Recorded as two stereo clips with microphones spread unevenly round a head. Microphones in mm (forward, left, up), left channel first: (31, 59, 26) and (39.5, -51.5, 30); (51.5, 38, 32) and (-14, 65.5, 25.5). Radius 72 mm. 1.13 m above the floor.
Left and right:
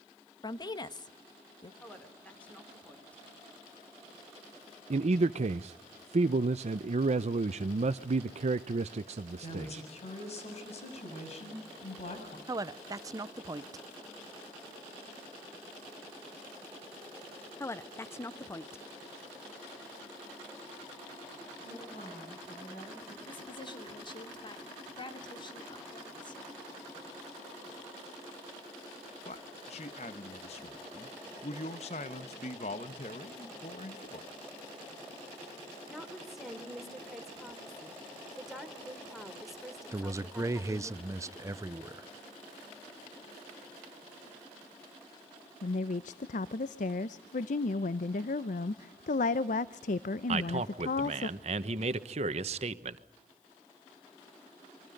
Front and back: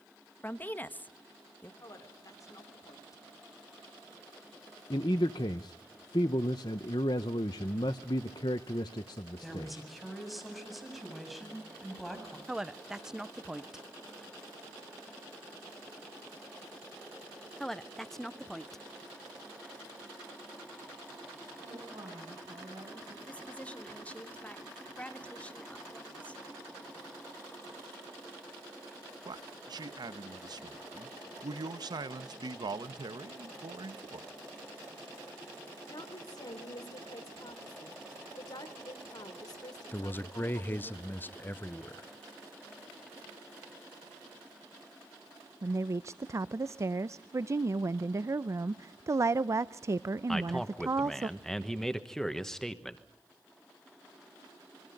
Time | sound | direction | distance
0.4 | a woman speaking | 45° left | 1.4 m
1.8 | a woman speaking | 15° left | 4.5 m
4.9 | a man speaking | 60° right | 0.6 m
9.4 | a woman speaking | 70° left | 6.5 m
12.5 | a woman speaking | 130° right | 0.7 m
17.6 | a woman speaking | 70° left | 0.6 m
21.6 | a woman speaking | 130° left | 7.5 m
23.2 | a woman speaking | 50° left | 3 m
29.2 | a man speaking | 135° left | 0.9 m
35.9 | a woman speaking | 5° left | 3.5 m
39.9 | a man speaking | 55° right | 0.6 m
45.6 | a woman speaking | 110° left | 0.6 m
50.3 | a man speaking | 110° right | 1.2 m